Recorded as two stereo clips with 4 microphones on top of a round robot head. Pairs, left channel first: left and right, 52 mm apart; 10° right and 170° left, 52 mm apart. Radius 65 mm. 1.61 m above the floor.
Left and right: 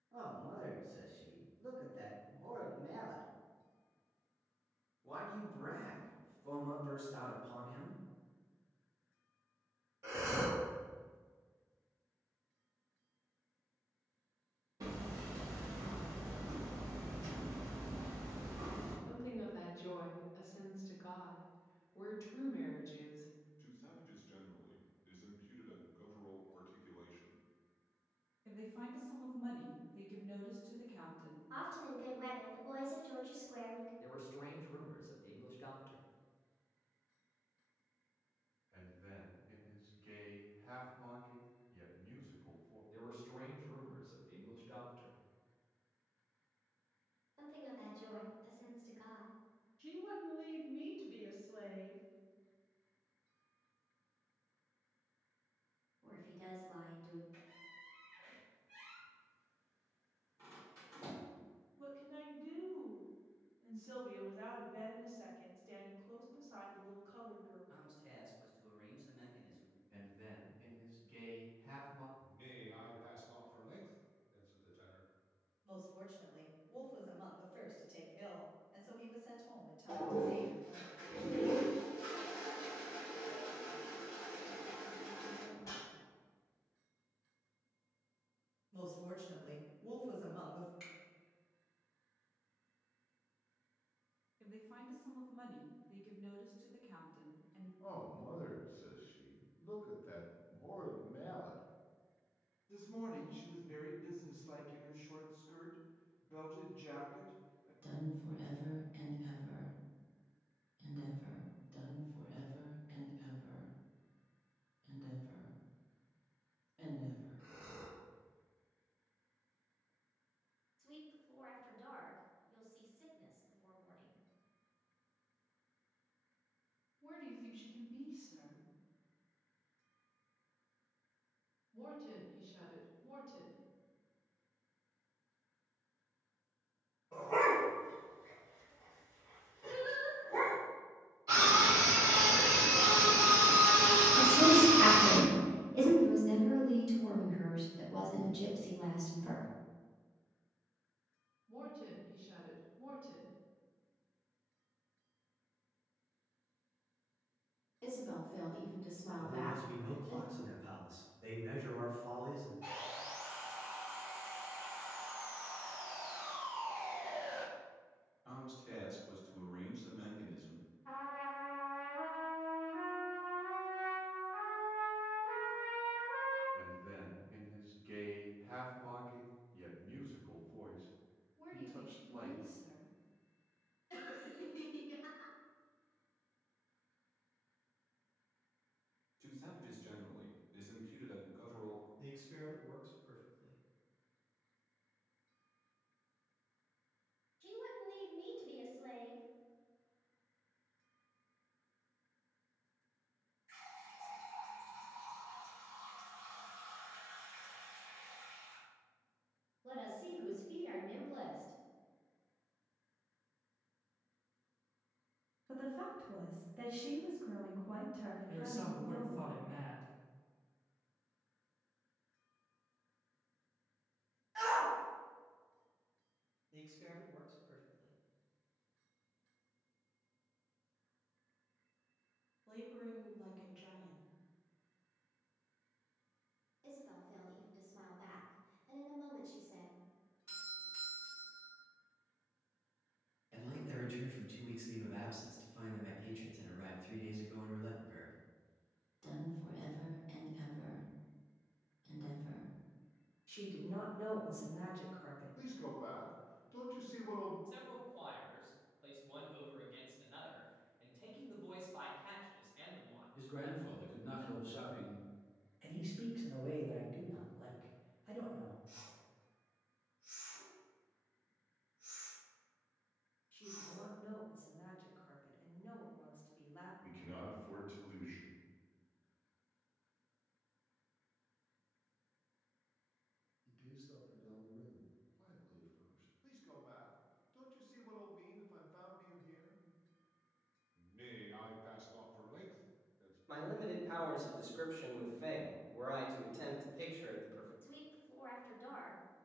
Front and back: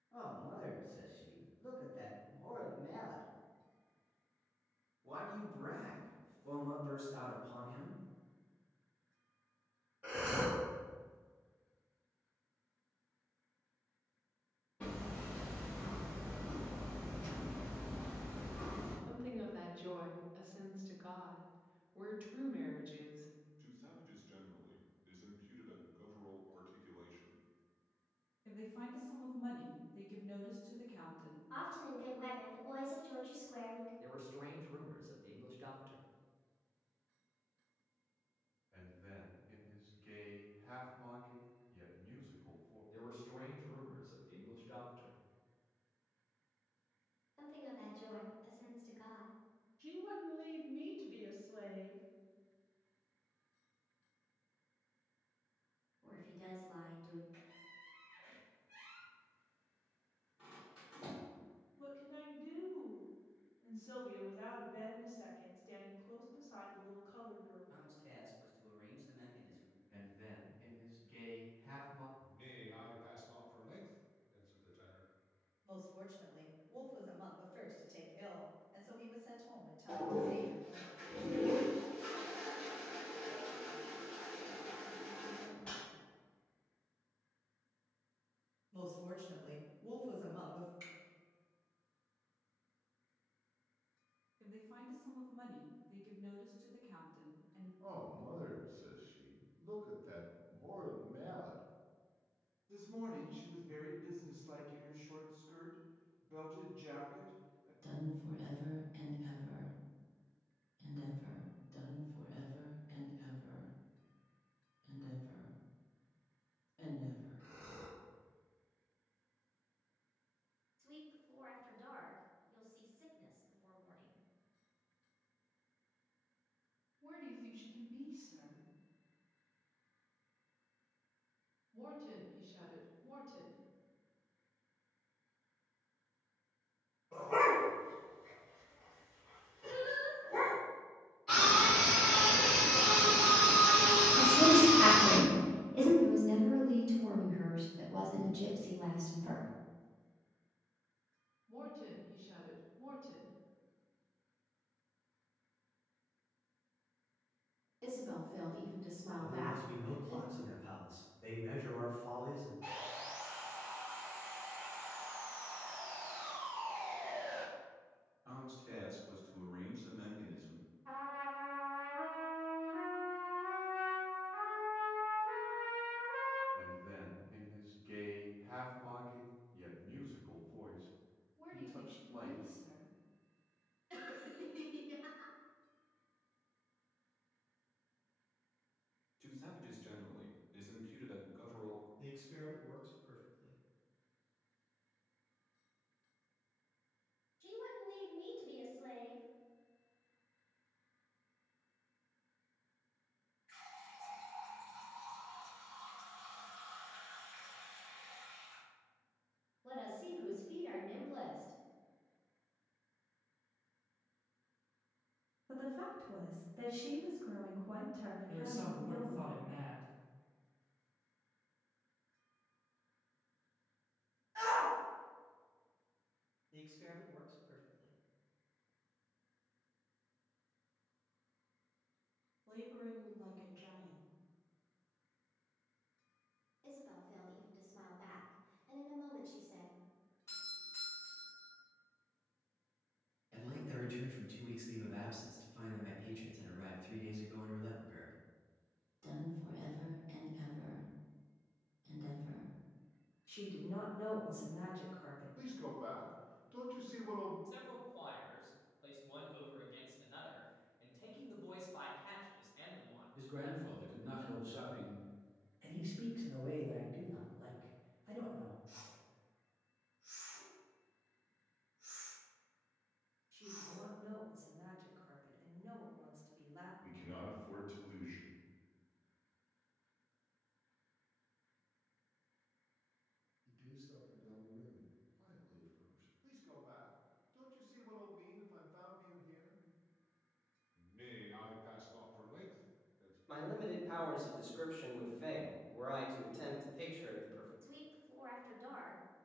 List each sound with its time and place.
0.1 s a man speaking: 75° right, 1.1 m
5.0 s a man speaking: straight behind, 0.9 m
10.0 s breathing: 120° right, 0.9 m
14.8 s hammering: 80° right, 0.5 m
19.1 s a woman speaking: 110° left, 0.8 m
23.6 s a man speaking: 135° left, 0.8 m
28.4 s a woman speaking: 30° right, 1.1 m
31.5 s a woman speaking: 80° right, 0.8 m
34.0 s a man speaking: 130° left, 0.7 m
38.7 s a man speaking: 115° right, 1.2 m
42.9 s a man speaking: 15° right, 0.6 m
47.4 s a woman speaking: 95° right, 1.3 m
49.8 s a woman speaking: 175° left, 1.2 m
56.0 s a woman speaking: 105° right, 1.4 m
57.3 s a squeak: 110° right, 1.4 m
61.8 s a woman speaking: 45° right, 0.6 m
67.7 s a man speaking: 160° right, 1.3 m
69.9 s a man speaking: 95° right, 1.6 m
72.2 s a man speaking: 100° right, 1.4 m
75.7 s a woman speaking: 155° right, 1.3 m
79.9 s a toilet flushing: 90° left, 1.3 m
85.5 s a whoosh: 60° left, 0.5 m
88.7 s a woman speaking: 120° right, 1.0 m
90.8 s a finger snap: 170° right, 1.3 m
94.4 s a woman speaking: 150° right, 0.8 m
97.8 s a man speaking: 140° left, 0.5 m
102.7 s a woman speaking: 140° left, 0.6 m
107.8 s a woman speaking: 150° right, 1.0 m
111.7 s a woman speaking: 25° right, 0.7 m
117.4 s breathing: 140° right, 1.1 m
120.8 s a woman speaking: 175° right, 1.4 m
127.0 s a woman speaking: 175° right, 0.9 m
131.7 s a woman speaking: straight behind, 1.1 m
137.1 s a dog barking: 45° left, 1.1 m
139.7 s singing: 35° right, 0.7 m
141.3 s a scream: 100° right, 1.2 m
144.2 s a woman speaking: 90° right, 0.8 m
146.0 s a woman speaking: straight behind, 1.1 m
151.5 s a woman speaking: 145° right, 1.1 m
157.8 s a woman speaking: 145° left, 0.7 m
159.2 s a man speaking: 60° right, 1.0 m
162.6 s sawing: 125° right, 0.7 m
168.2 s a man speaking: 170° right, 1.5 m
170.8 s a trumpet: 155° left, 1.7 m
176.5 s a man speaking: 135° right, 0.6 m
181.4 s a woman speaking: 125° right, 0.6 m
183.9 s laughter: 100° left, 0.9 m
189.2 s a man speaking: 95° right, 1.0 m
192.0 s a man speaking: 95° right, 1.5 m
197.4 s a woman speaking: 10° right, 0.7 m
203.5 s a running tap: 110° right, 1.3 m
209.6 s a woman speaking: 90° right, 0.8 m
215.5 s a woman speaking: 150° right, 0.6 m
218.3 s a man speaking: 125° right, 1.2 m
224.3 s a shout: 175° right, 1.4 m
226.5 s a man speaking: 85° right, 1.2 m
232.5 s a woman speaking: 170° right, 1.0 m
236.6 s a woman speaking: 70° right, 0.8 m
240.3 s a doorbell: 45° right, 0.8 m
243.3 s a man speaking: 140° right, 1.2 m
249.0 s a woman speaking: 170° right, 1.1 m
253.3 s a woman speaking: 50° right, 0.9 m
255.4 s a man speaking: 110° left, 0.6 m
257.4 s a man speaking: 25° right, 0.6 m
263.1 s a man speaking: 135° left, 0.8 m
265.6 s a man speaking: 175° right, 0.7 m
268.7 s a whoosh: 140° right, 0.9 m
273.3 s a woman speaking: 150° left, 0.8 m
276.8 s a man speaking: 30° right, 0.8 m
283.4 s a man speaking: 165° left, 1.0 m
286.2 s a man speaking: 170° left, 0.7 m
290.8 s a man speaking: 135° right, 1.2 m
293.3 s a man speaking: 90° right, 0.9 m
297.6 s a woman speaking: 135° left, 0.7 m